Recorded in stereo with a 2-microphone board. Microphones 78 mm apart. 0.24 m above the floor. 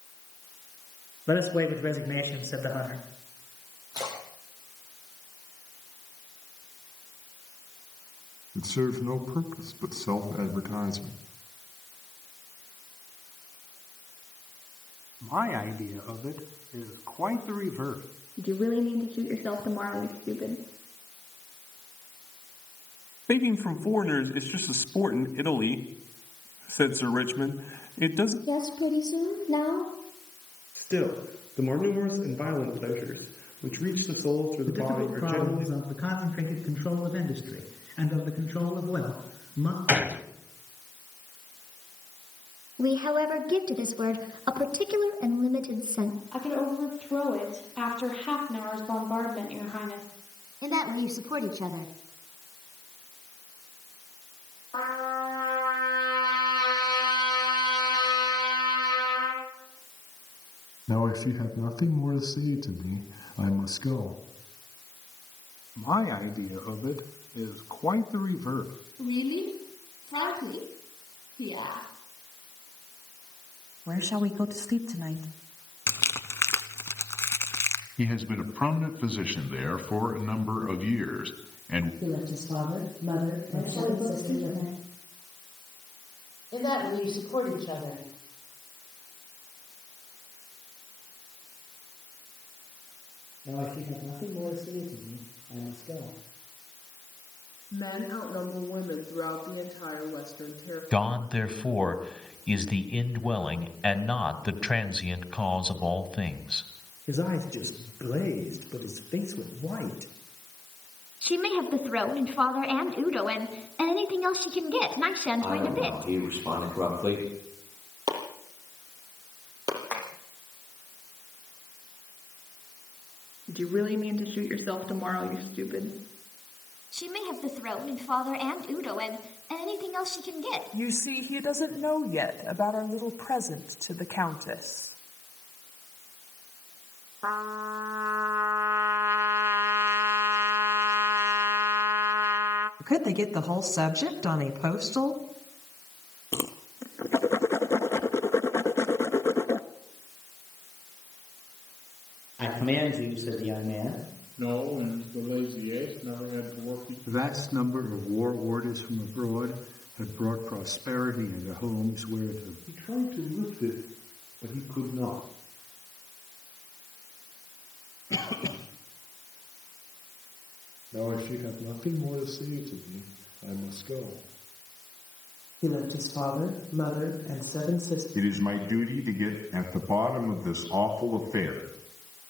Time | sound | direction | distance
1.3 | a man speaking | 30° left (ahead or behind) | 4.5 m
3.9 | a splash | 55° right (ahead or behind) | 7.5 m
8.6 | a man speaking | 55° right (ahead or behind) | 2.5 m
15.2 | a man speaking | 30° right (ahead or behind) | 1.7 m
18.4 | a woman speaking | 15° left (ahead or behind) | 2.5 m
23.3 | a man speaking | 35° left (ahead or behind) | 1.4 m
28.5 | a woman speaking | 60° left (ahead or behind) | 5.5 m
30.8 | a man speaking | 15° left (ahead or behind) | 5 m
34.7 | a man speaking | 15° left (ahead or behind) | 4 m
39.9 | a gunshot | 20° right (ahead or behind) | 1.2 m
42.8 | a woman speaking | 70° right (ahead or behind) | 3 m
46.3 | a woman speaking | 10° left (ahead or behind) | 6.5 m
50.6 | a woman speaking | 60° right (ahead or behind) | 2 m
54.7 | a trumpet | 55° left (ahead or behind) | 8.5 m
60.9 | a man speaking | 60° left (ahead or behind) | 2.5 m
65.8 | a man speaking | 60° left (ahead or behind) | 1.7 m
69.0 | a woman speaking | 75° left (ahead or behind) | 5.5 m
73.9 | a woman speaking | 40° right (ahead or behind) | 2 m
75.9 | crumpling | 35° left (ahead or behind) | 1.0 m
78.0 | a man speaking | 15° right (ahead or behind) | 2 m
82.0 | a woman speaking | 60° right (ahead or behind) | 6 m
83.5 | a woman speaking | 25° left (ahead or behind) | 9 m
86.5 | a woman speaking | 65° left (ahead or behind) | 9.5 m
93.5 | a man speaking | 5° left (ahead or behind) | 5.5 m
97.7 | a woman speaking | 55° left (ahead or behind) | 3.5 m
100.9 | a man speaking | 10° left (ahead or behind) | 1.8 m
107.1 | a man speaking | 30° left (ahead or behind) | 5 m
111.2 | a woman speaking | 15° right (ahead or behind) | 2.5 m
115.4 | a man speaking | 30° right (ahead or behind) | 9 m
118.1 | chopping | 60° right (ahead or behind) | 4 m
119.9 | tapping | 15° right (ahead or behind) | 5 m
123.5 | a woman speaking | 15° right (ahead or behind) | 4 m
126.9 | a woman speaking | 5° left (ahead or behind) | 2.5 m
130.7 | a woman speaking | 35° left (ahead or behind) | 1.3 m
137.2 | a trumpet | 35° right (ahead or behind) | 0.6 m
142.8 | a woman speaking | 50° right (ahead or behind) | 2 m
146.3 | a whoosh | 40° left (ahead or behind) | 0.8 m
152.4 | a man speaking | 10° left (ahead or behind) | 6.5 m
154.4 | a man speaking | 70° right (ahead or behind) | 4.5 m
157.1 | a man speaking | 50° right (ahead or behind) | 2.5 m
162.7 | a man speaking | 15° right (ahead or behind) | 5.5 m
168.1 | a cough | 45° left (ahead or behind) | 4 m
170.9 | a man speaking | 70° right (ahead or behind) | 4.5 m
175.6 | a woman speaking | 35° left (ahead or behind) | 9 m
178.2 | a man speaking | 45° right (ahead or behind) | 2 m